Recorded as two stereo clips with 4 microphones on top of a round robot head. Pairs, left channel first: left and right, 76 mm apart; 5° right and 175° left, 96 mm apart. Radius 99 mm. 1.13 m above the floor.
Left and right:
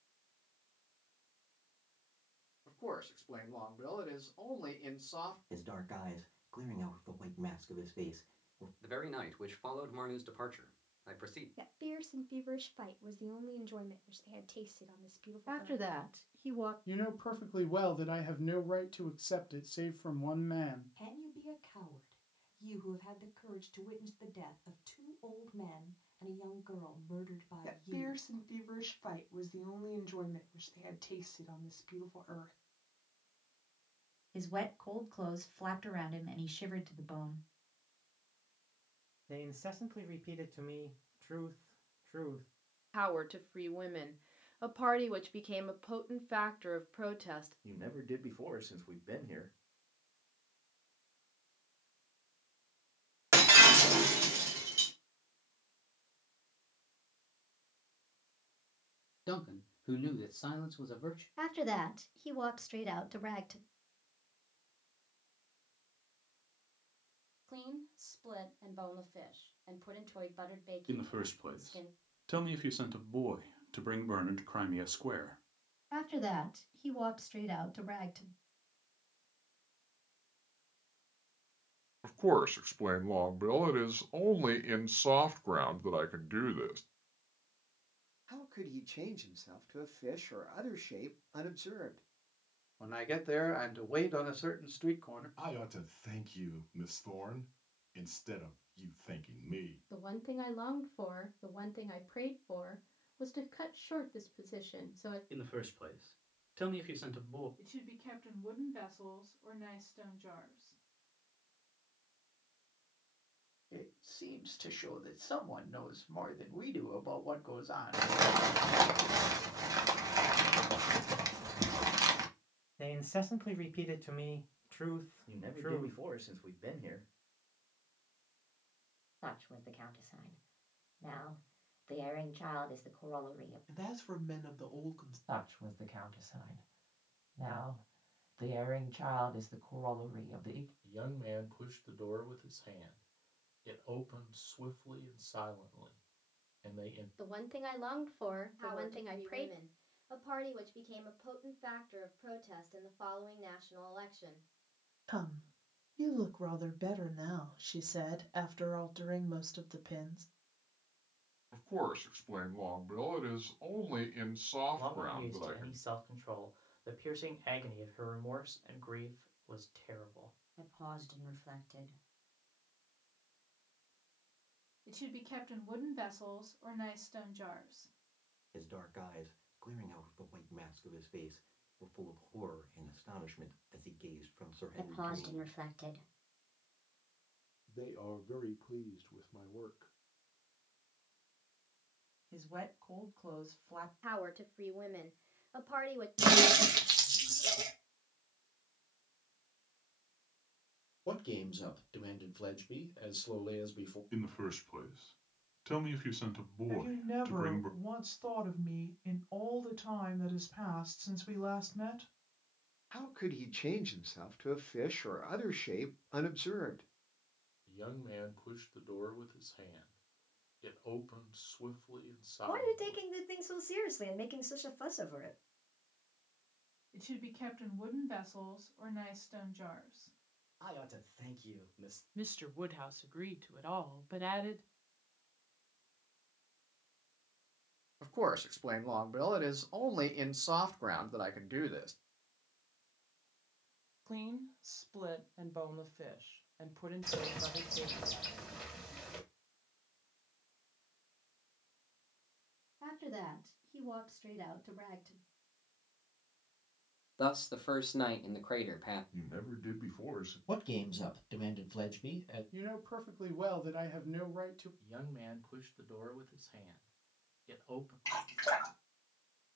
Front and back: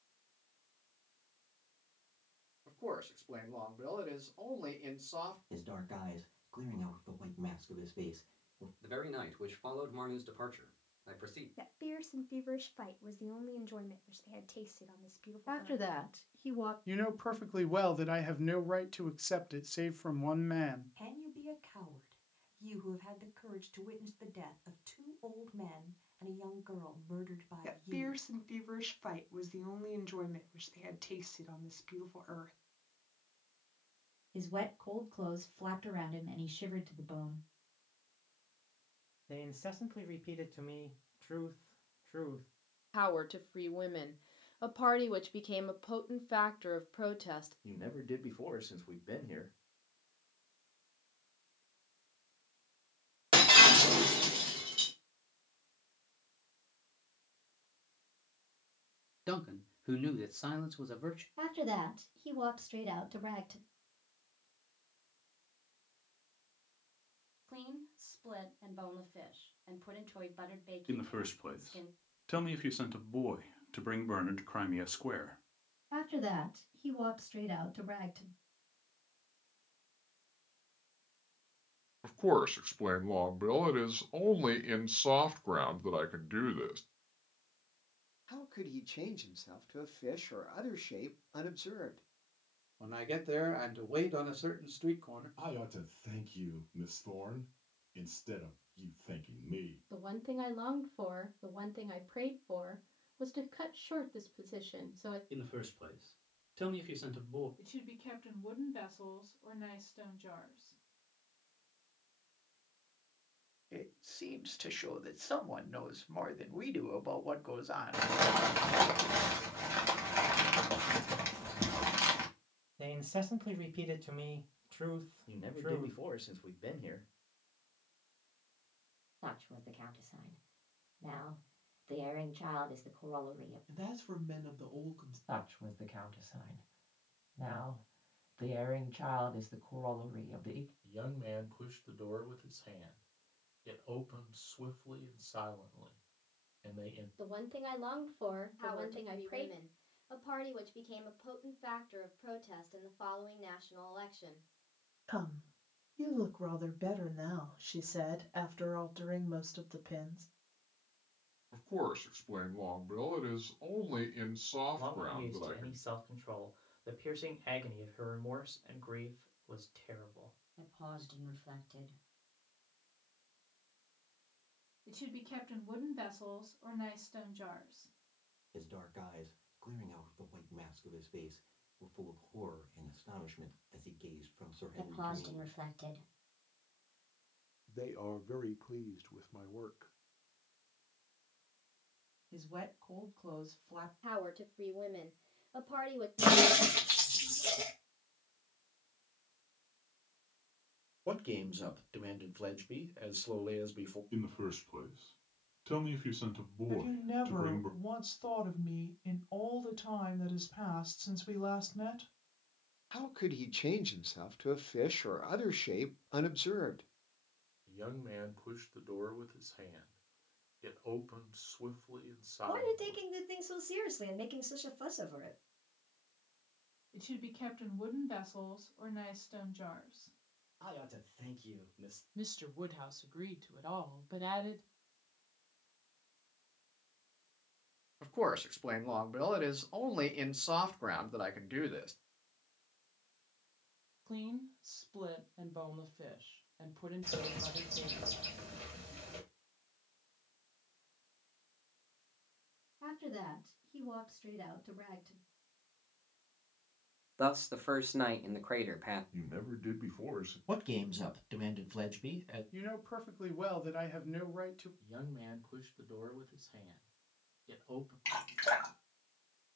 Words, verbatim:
Of course, explained Longbill, it is only in soft. His dark eyes glaring out of the white mask of his face. The very night which followed Marnu's departure, I proceed. That fierce and feverish fight was the only enjoyment which they had tasted on this beautiful After earth. that, he walked. You know perfectly well that I have no right to accept it save from one man. Can you be a coward? You who have had the courage to witness the death of two old men and a young girl murdered by that you. That fierce and feverish fight was the only enjoyment which they had tasted on this beautiful earth. His wet, cold clothes flapped around him, and he shivered to the bone. They incessantly repeated to me, truth, truth. Power to free women, a party which became a potent factor of protest. You never did before since we've been here. Duncan, who knew that silence was a virtue. After that, he walked straight out to Ragton. Clean, split, and bone the fish, and put into a buttered bacon. In the first place, skin. Tell me if you sent a boy to bring Bernard to Crimea Square. After that, he walked straight out to Ragton. Of course, explained Longbill, it is only in soft ground that I can do this. How could he change himself to a fish or other shape unobserved? When I get there, I'm to wait on a certain street corner. I ought to thank you, Miss Thorne, instead of you thanking me. The one thing I longed for, the one thing I prayed for, was to cut short this position, so it... In the first place, tell me if you sent a boy. It should be kept in wooden vessels or nice stone jars. It seems to show that someone knows more than we do about what goes on. They incessantly repeated to me, truth, You never truth. did before since we've been here. Such was the countersign. Now, the erring child is the corollary of... And as for men of the old... Such was the countersign. Now, the erring child is the corollary of the... The young man pushed the door with his hand. It opened swiftly and silently, and they... In- the one thing I longed for, the one thing I prayed... Women. A party which became a potent factor of protest in the following national election. Come, you look rather better now, she said, after altering most of the pins. Of course, explained Longbill, it is only in soft Long ground used that to I can... any self-control, the piercing agony of her remorse and grief was terrible. I paused and reflected. It should be kept in wooden vessels or nice stone jars. His dark eyes, glaring out of the white mask of his face, were full of horror and astonishment as he gazed from Sir Henry. I paused and reflected. They are very pleased with my work. His wet, cold clothes flapped. Power to free women, a party with... What game's up? Demanded Fledgeby, as slowly as before. In the first place, tell me if you sent a boy you never to bring... Br- once thought of me in all the time that has passed since we last met? How could he change himself to a fish or other shape unobserved? The young man pushed the door with his hand. It opened swiftly and silently. Why are you taking the thing so seriously and making such a fuss over it? It should be kept in wooden vessels or nice stone jars. I ought to thank you, Miss... Mister Woodhouse agreed to it all, but added... Of course, explained Longbill, it is only in soft ground that I can do this. Clean, split, and bone the fish, and put into a buttered bacon. After that, he walked straight out to Ragton. Thus the first night in the crater passed. You never did before. So... What game's up? Demanded Fledgeby. As... You know perfectly well that I have no right to... The young man pushed the door with his hand. It opened...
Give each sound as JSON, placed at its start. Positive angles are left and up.
{"t": 2.7, "sound": "a man speaking", "azimuth_deg": 120, "distance_m": 1.0}
{"t": 5.5, "sound": "a man speaking", "azimuth_deg": -145, "distance_m": 1.2}
{"t": 8.8, "sound": "a man speaking", "azimuth_deg": -170, "distance_m": 1.3}
{"t": 11.6, "sound": "a woman speaking", "azimuth_deg": -70, "distance_m": 0.6}
{"t": 15.5, "sound": "a woman speaking", "azimuth_deg": -55, "distance_m": 0.7}
{"t": 16.9, "sound": "a man speaking", "azimuth_deg": 85, "distance_m": 0.5}
{"t": 21.0, "sound": "a woman speaking", "azimuth_deg": 105, "distance_m": 1.3}
{"t": 27.6, "sound": "a woman speaking", "azimuth_deg": 85, "distance_m": 1.2}
{"t": 34.3, "sound": "a woman speaking", "azimuth_deg": 180, "distance_m": 1.7}
{"t": 39.3, "sound": "a man speaking", "azimuth_deg": -60, "distance_m": 0.7}
{"t": 42.9, "sound": "a woman speaking", "azimuth_deg": -20, "distance_m": 0.6}
{"t": 47.6, "sound": "a man speaking", "azimuth_deg": -50, "distance_m": 0.9}
{"t": 53.3, "sound": "breaking glass", "azimuth_deg": -140, "distance_m": 0.9}
{"t": 59.3, "sound": "a man speaking", "azimuth_deg": 95, "distance_m": 0.6}
{"t": 61.4, "sound": "a woman speaking", "azimuth_deg": 175, "distance_m": 1.0}
{"t": 67.5, "sound": "a woman speaking", "azimuth_deg": -120, "distance_m": 1.2}
{"t": 70.9, "sound": "a man speaking", "azimuth_deg": -85, "distance_m": 0.6}
{"t": 75.9, "sound": "a woman speaking", "azimuth_deg": 180, "distance_m": 1.7}
{"t": 82.0, "sound": "a man speaking", "azimuth_deg": -120, "distance_m": 0.6}
{"t": 88.3, "sound": "a man speaking", "azimuth_deg": -50, "distance_m": 0.6}
{"t": 92.8, "sound": "a man speaking", "azimuth_deg": 165, "distance_m": 1.0}
{"t": 95.4, "sound": "a man speaking", "azimuth_deg": -175, "distance_m": 1.7}
{"t": 99.9, "sound": "a woman speaking", "azimuth_deg": 135, "distance_m": 0.8}
{"t": 105.3, "sound": "a man speaking", "azimuth_deg": -160, "distance_m": 1.3}
{"t": 107.6, "sound": "a woman speaking", "azimuth_deg": -10, "distance_m": 0.7}
{"t": 113.7, "sound": "a man speaking", "azimuth_deg": 85, "distance_m": 1.1}
{"t": 117.9, "sound": "crumpling", "azimuth_deg": -125, "distance_m": 0.9}
{"t": 122.8, "sound": "a man speaking", "azimuth_deg": 155, "distance_m": 1.3}
{"t": 125.3, "sound": "a man speaking", "azimuth_deg": -35, "distance_m": 0.9}
{"t": 129.2, "sound": "a woman speaking", "azimuth_deg": 160, "distance_m": 1.3}
{"t": 133.7, "sound": "a woman speaking", "azimuth_deg": 180, "distance_m": 1.2}
{"t": 135.3, "sound": "a woman speaking", "azimuth_deg": -115, "distance_m": 1.6}
{"t": 140.8, "sound": "a man speaking", "azimuth_deg": -115, "distance_m": 1.5}
{"t": 147.2, "sound": "a woman speaking", "azimuth_deg": -170, "distance_m": 1.4}
{"t": 148.6, "sound": "a woman speaking", "azimuth_deg": -50, "distance_m": 0.8}
{"t": 155.1, "sound": "a woman speaking", "azimuth_deg": -120, "distance_m": 0.8}
{"t": 161.5, "sound": "a man speaking", "azimuth_deg": -160, "distance_m": 1.5}
{"t": 164.8, "sound": "a man speaking", "azimuth_deg": -130, "distance_m": 1.4}
{"t": 170.6, "sound": "a woman speaking", "azimuth_deg": -140, "distance_m": 1.2}
{"t": 174.9, "sound": "a woman speaking", "azimuth_deg": -130, "distance_m": 1.1}
{"t": 178.5, "sound": "a man speaking", "azimuth_deg": -160, "distance_m": 1.3}
{"t": 184.8, "sound": "a woman speaking", "azimuth_deg": -165, "distance_m": 1.3}
{"t": 187.7, "sound": "a man speaking", "azimuth_deg": 55, "distance_m": 0.5}
{"t": 192.3, "sound": "a woman speaking", "azimuth_deg": -150, "distance_m": 1.5}
{"t": 194.0, "sound": "a woman speaking", "azimuth_deg": -155, "distance_m": 0.8}
{"t": 196.2, "sound": "a crack", "azimuth_deg": -115, "distance_m": 0.5}
{"t": 201.1, "sound": "a man speaking", "azimuth_deg": 105, "distance_m": 1.1}
{"t": 204.1, "sound": "a man speaking", "azimuth_deg": -175, "distance_m": 1.7}
{"t": 206.7, "sound": "a woman speaking", "azimuth_deg": -25, "distance_m": 1.2}
{"t": 212.9, "sound": "a man speaking", "azimuth_deg": 15, "distance_m": 0.6}
{"t": 217.7, "sound": "a man speaking", "azimuth_deg": 115, "distance_m": 1.0}
{"t": 222.5, "sound": "a woman speaking", "azimuth_deg": 155, "distance_m": 0.9}
{"t": 226.9, "sound": "a woman speaking", "azimuth_deg": -35, "distance_m": 1.1}
{"t": 230.6, "sound": "a man speaking", "azimuth_deg": -130, "distance_m": 1.4}
{"t": 232.2, "sound": "a woman speaking", "azimuth_deg": -150, "distance_m": 0.7}
{"t": 238.0, "sound": "a man speaking", "azimuth_deg": -105, "distance_m": 0.8}
{"t": 244.1, "sound": "a woman speaking", "azimuth_deg": -135, "distance_m": 0.9}
{"t": 247.0, "sound": "a bird", "azimuth_deg": -175, "distance_m": 1.6}
{"t": 252.8, "sound": "a woman speaking", "azimuth_deg": -140, "distance_m": 1.1}
{"t": 257.2, "sound": "a man speaking", "azimuth_deg": 110, "distance_m": 0.7}
{"t": 259.1, "sound": "a man speaking", "azimuth_deg": 115, "distance_m": 1.2}
{"t": 260.5, "sound": "a man speaking", "azimuth_deg": 95, "distance_m": 1.4}
{"t": 262.5, "sound": "a man speaking", "azimuth_deg": -90, "distance_m": 0.8}
{"t": 264.8, "sound": "a man speaking", "azimuth_deg": -160, "distance_m": 1.1}
{"t": 268.1, "sound": "dripping", "azimuth_deg": 40, "distance_m": 0.7}